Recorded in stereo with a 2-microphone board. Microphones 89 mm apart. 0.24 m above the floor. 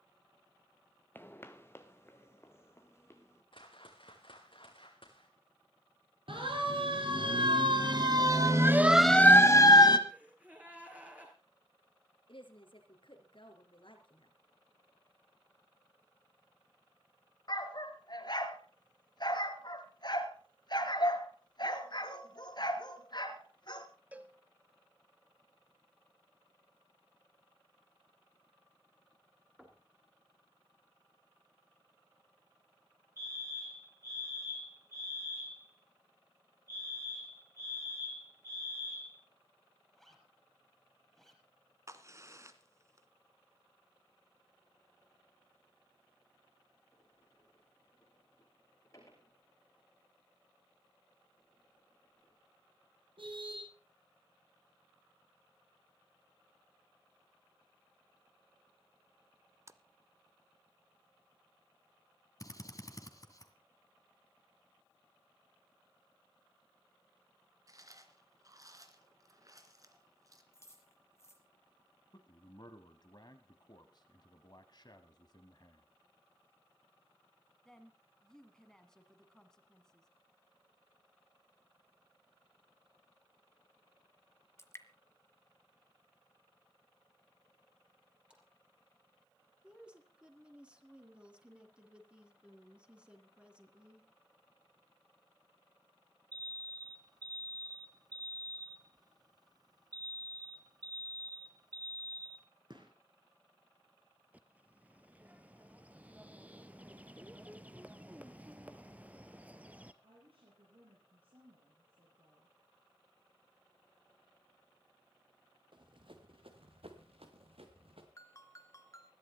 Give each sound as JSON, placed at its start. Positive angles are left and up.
{"t": 1.1, "sound": "footsteps", "side_deg": 25, "distance_m": 1.3}
{"t": 3.5, "sound": "a whoosh", "side_deg": 60, "distance_m": 3.5}
{"t": 6.3, "sound": "a siren", "side_deg": -65, "distance_m": 4.0}
{"t": 10.1, "sound": "a gasp", "side_deg": -15, "distance_m": 4.5}
{"t": 12.3, "sound": "a woman speaking", "side_deg": 65, "distance_m": 3.5}
{"t": 17.5, "sound": "a dog barking", "side_deg": 50, "distance_m": 2.0}
{"t": 24.1, "sound": "a cowbell", "side_deg": -15, "distance_m": 1.4}
{"t": 29.6, "sound": "knocking", "side_deg": -10, "distance_m": 3.0}
{"t": 33.2, "sound": "a fire alarm", "side_deg": -30, "distance_m": 9.0}
{"t": 39.9, "sound": "a zipper", "side_deg": 0, "distance_m": 5.0}
{"t": 41.9, "sound": "a crack", "side_deg": -35, "distance_m": 1.3}
{"t": 46.9, "sound": "a sliding door", "side_deg": 35, "distance_m": 7.5}
{"t": 53.2, "sound": "a car horn", "side_deg": -65, "distance_m": 7.5}
{"t": 59.7, "sound": "a splash", "side_deg": -30, "distance_m": 0.6}
{"t": 62.4, "sound": "a drill", "side_deg": 35, "distance_m": 2.0}
{"t": 67.7, "sound": "chewing", "side_deg": -40, "distance_m": 2.5}
{"t": 70.5, "sound": "keys jangling", "side_deg": 30, "distance_m": 5.0}
{"t": 72.1, "sound": "a man speaking", "side_deg": 45, "distance_m": 1.3}
{"t": 77.7, "sound": "a woman speaking", "side_deg": 5, "distance_m": 1.8}
{"t": 84.6, "sound": "dripping", "side_deg": 30, "distance_m": 1.6}
{"t": 88.3, "sound": "a splash", "side_deg": -10, "distance_m": 5.0}
{"t": 89.6, "sound": "a woman speaking", "side_deg": -10, "distance_m": 3.0}
{"t": 96.3, "sound": "an alarm", "side_deg": -45, "distance_m": 1.5}
{"t": 102.7, "sound": "a gunshot", "side_deg": -55, "distance_m": 4.0}
{"t": 104.3, "sound": "a bird", "side_deg": -15, "distance_m": 0.8}
{"t": 110.0, "sound": "a woman speaking", "side_deg": -75, "distance_m": 6.5}
{"t": 115.7, "sound": "running footsteps", "side_deg": -55, "distance_m": 3.5}
{"t": 118.2, "sound": "a ringtone", "side_deg": 35, "distance_m": 2.0}